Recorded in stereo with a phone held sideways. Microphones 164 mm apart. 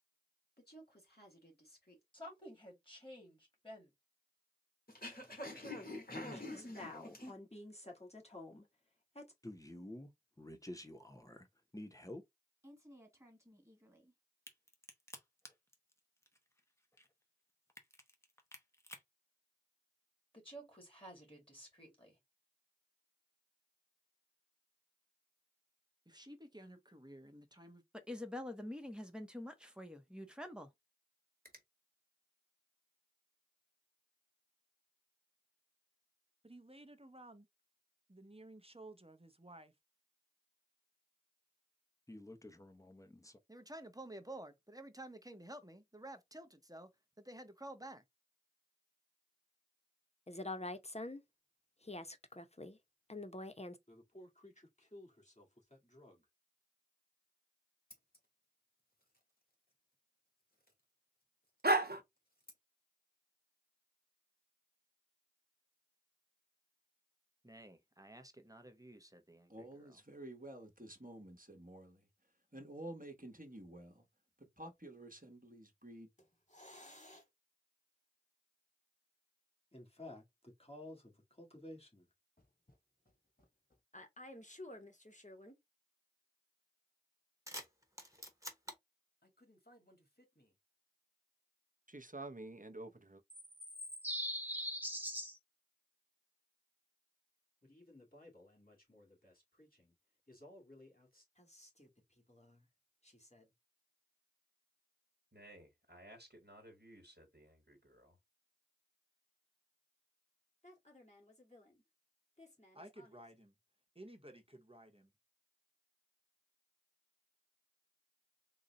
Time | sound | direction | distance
0.6 | a woman speaking | 70° left (ahead or behind) | 2 m
2.1 | a woman speaking | 30° left (ahead or behind) | 2.0 m
4.9 | throat clearing | 60° left (ahead or behind) | 1.3 m
6.3 | a woman speaking | 40° left (ahead or behind) | 1.4 m
9.4 | a man speaking | 20° left (ahead or behind) | 0.6 m
12.6 | a woman speaking | 15° right (ahead or behind) | 1.5 m
14.5 | a crack | 15° left (ahead or behind) | 0.7 m
20.3 | a woman speaking | 30° left (ahead or behind) | 2.0 m
26.1 | a woman speaking | 25° right (ahead or behind) | 0.8 m
27.9 | a woman speaking | 5° right (ahead or behind) | 0.7 m
31.4 | a finger snap | 60° right (ahead or behind) | 1.1 m
36.4 | a woman speaking | 35° right (ahead or behind) | 0.5 m
42.1 | a man speaking | 20° left (ahead or behind) | 0.6 m
43.5 | a man speaking | 20° right (ahead or behind) | 0.6 m
50.3 | a woman speaking | 40° left (ahead or behind) | 0.5 m
53.9 | a man speaking | 45° left (ahead or behind) | 1.6 m
57.9 | scissors | 65° left (ahead or behind) | 1.4 m
61.6 | a dog barking | 70° right (ahead or behind) | 0.6 m
67.4 | a man speaking | 20° right (ahead or behind) | 0.5 m
69.5 | a man speaking | 55° right (ahead or behind) | 0.9 m
76.2 | a hiss | 45° left (ahead or behind) | 0.9 m
79.7 | a man speaking | 35° left (ahead or behind) | 1.4 m
82.4 | footsteps | 55° left (ahead or behind) | 1.5 m
83.9 | a woman speaking | 45° left (ahead or behind) | 0.9 m
87.5 | a camera shutter | 20° right (ahead or behind) | 0.9 m
89.2 | a man speaking | 65° left (ahead or behind) | 1.5 m
91.9 | a man speaking | 50° right (ahead or behind) | 0.5 m
93.3 | a bird | 10° right (ahead or behind) | 0.8 m
97.6 | a man speaking | 60° left (ahead or behind) | 2.5 m
101.3 | a man speaking | 40° left (ahead or behind) | 1.3 m
105.3 | a man speaking | 75° right (ahead or behind) | 1.2 m
110.6 | a woman speaking | 40° left (ahead or behind) | 1.7 m
112.8 | a man speaking | 35° right (ahead or behind) | 0.9 m